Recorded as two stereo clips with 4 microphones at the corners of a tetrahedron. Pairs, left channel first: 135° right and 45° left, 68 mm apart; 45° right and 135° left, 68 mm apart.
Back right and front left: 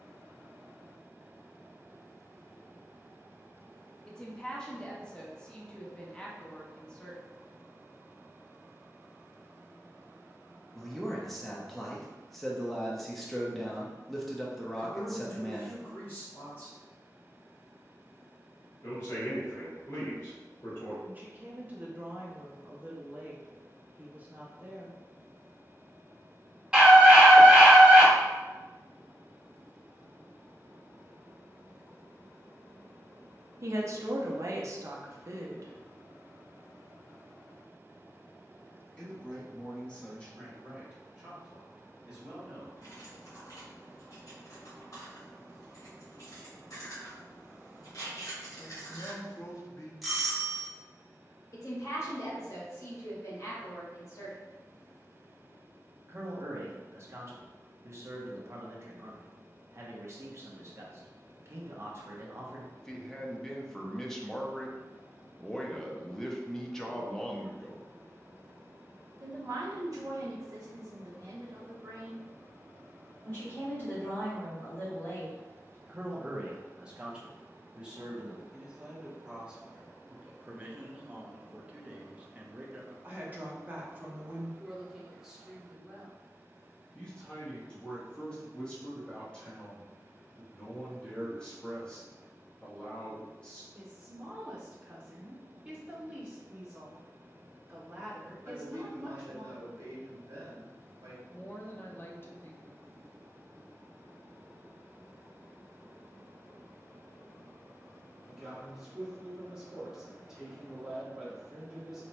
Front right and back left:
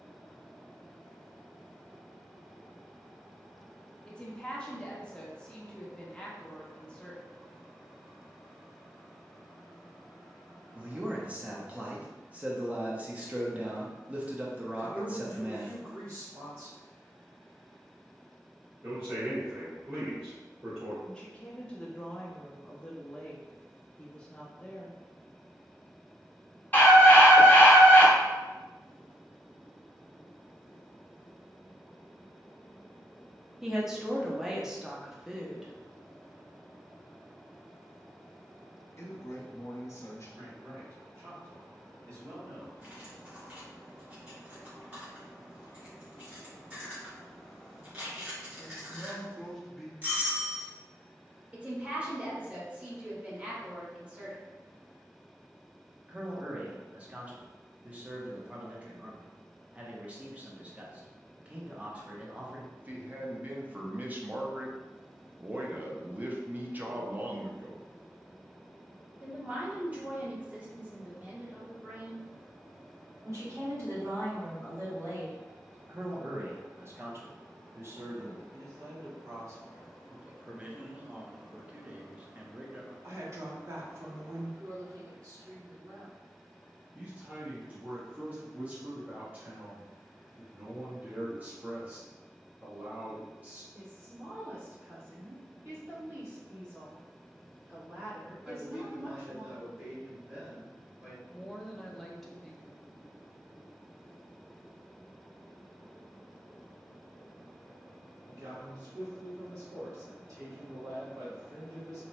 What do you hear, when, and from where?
4.1 s a woman speaking: 85° right, 0.7 m
10.8 s a man speaking: 145° left, 0.6 m
14.8 s a woman speaking: 170° left, 1.8 m
18.8 s a man speaking: 175° left, 2.0 m
21.1 s a woman speaking: 10° left, 0.8 m
26.7 s a scream: 20° right, 1.3 m
33.6 s a woman speaking: 55° left, 0.7 m
39.0 s a man speaking: 60° right, 1.2 m
40.4 s a man speaking: 115° left, 1.8 m
42.8 s cutlery clinking: 165° right, 2.0 m
48.6 s a man speaking: 135° right, 0.8 m
50.0 s a doorbell: 130° left, 1.0 m
51.5 s a woman speaking: 160° right, 1.2 m
56.1 s a man speaking: 70° left, 0.8 m
62.8 s a man speaking: 150° left, 0.5 m
69.2 s a woman speaking: 70° left, 1.1 m
73.2 s a woman speaking: 170° left, 1.9 m
75.9 s a man speaking: 115° left, 0.7 m
78.5 s a man speaking: 115° left, 1.2 m
80.1 s a man speaking: 90° left, 0.6 m
83.0 s a woman speaking: 100° left, 0.8 m
84.6 s a woman speaking: 125° left, 1.4 m
87.0 s a man speaking: 165° left, 0.9 m
93.7 s a woman speaking: 105° left, 1.3 m
98.4 s a man speaking: 65° left, 1.7 m
101.3 s a woman speaking: 130° right, 0.6 m
108.3 s a man speaking: 125° left, 1.3 m